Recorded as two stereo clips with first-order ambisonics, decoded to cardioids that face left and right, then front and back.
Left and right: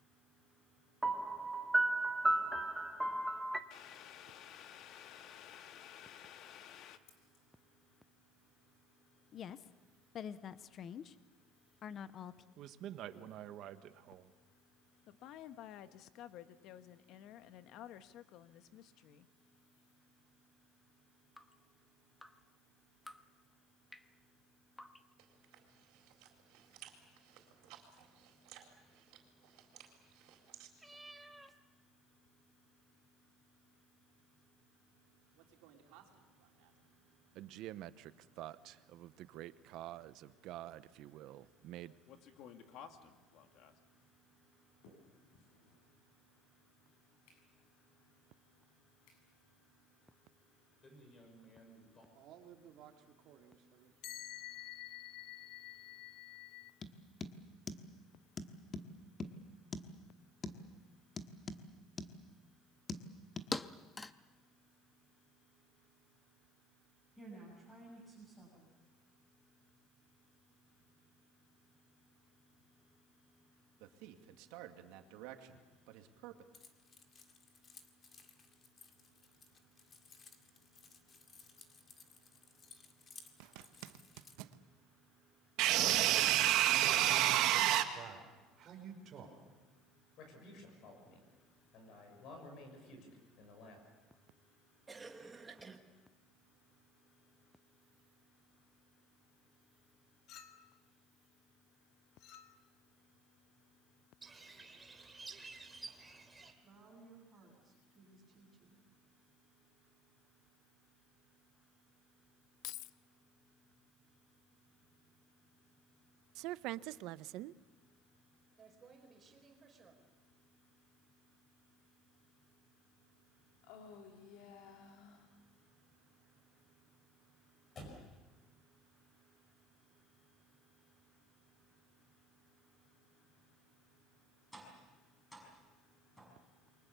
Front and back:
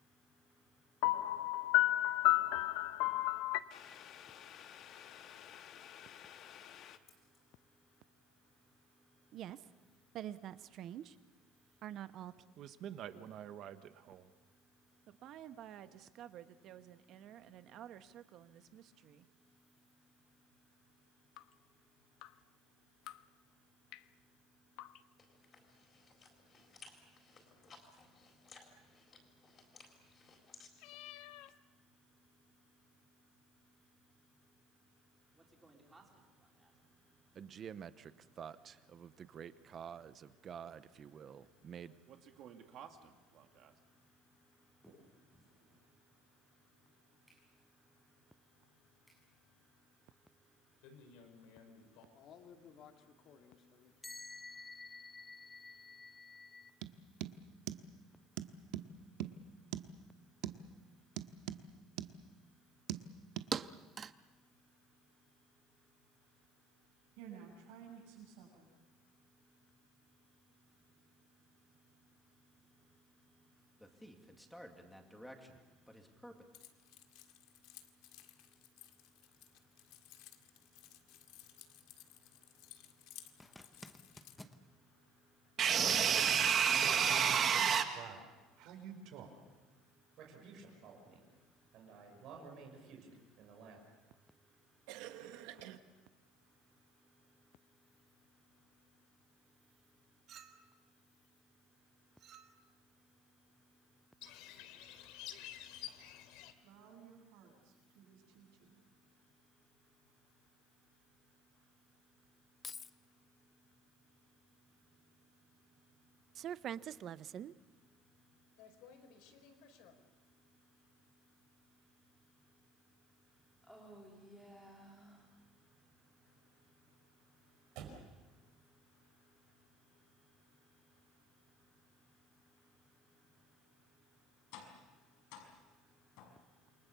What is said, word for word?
Yes, but is that strange? Are not all people... It was midnight when I arrived at home. But by and by I discovered that there was an inner and an outer circle in this mystery. What's it going to cost him? A geometric thought of the great cause of God, if you will, made... What's it going to cost him? Blount asked. Then the young man thought... All LibriVox recordings from the... Here now, try and make some supper. The thief had started in that direction, but his purpose... Wow, how you talk. Retribution followed me, and I long remained a fugitive in the land. Sir Francis Levison. There's going to be shooting for sure. Oh, yeah.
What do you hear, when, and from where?
1.0 s a piano: 5° right, 0.9 m
3.7 s boiling: 45° left, 1.0 m
7.1 s scissors: 60° left, 5.5 m
9.3 s a woman speaking: 140° left, 0.7 m
12.6 s a man speaking: 135° right, 1.3 m
15.1 s a woman speaking: 130° left, 1.1 m
21.4 s dripping: 5° left, 0.8 m
25.2 s chewing: 65° right, 4 m
30.8 s a cat meowing: 5° right, 0.9 m
35.4 s a man speaking: 100° right, 4 m
37.4 s a man speaking: 120° right, 0.8 m
42.1 s a man speaking: 130° left, 2.5 m
44.8 s a finger snap: 90° left, 7 m
50.8 s a man speaking: 20° left, 6 m
52.1 s a man speaking: 50° right, 2.5 m
54.0 s a bell: 75° left, 0.6 m
56.8 s tapping: 160° left, 1.1 m
63.5 s a thud: 155° left, 0.6 m
67.2 s a woman speaking: straight behind, 7 m
73.8 s a man speaking: 90° right, 2.5 m
76.5 s keys jangling: 25° left, 1.9 m
83.4 s a zipper: 85° right, 1.0 m
85.6 s a scream: 120° right, 2 m
87.9 s a man speaking: 145° right, 5.5 m
90.2 s a man speaking: 135° left, 6.5 m
94.9 s a cough: 165° right, 1.8 m
100.3 s a clink: 130° left, 1.8 m
104.2 s a bird: 10° right, 2 m
106.6 s a woman speaking: 165° right, 8 m
112.6 s keys jangling: 70° left, 0.5 m
116.3 s a woman speaking: 125° right, 0.6 m
118.6 s a woman speaking: 20° right, 5 m
123.6 s a woman speaking: 90° left, 3 m
127.8 s a door slam: 155° left, 5.5 m
134.5 s tapping: straight ahead, 6 m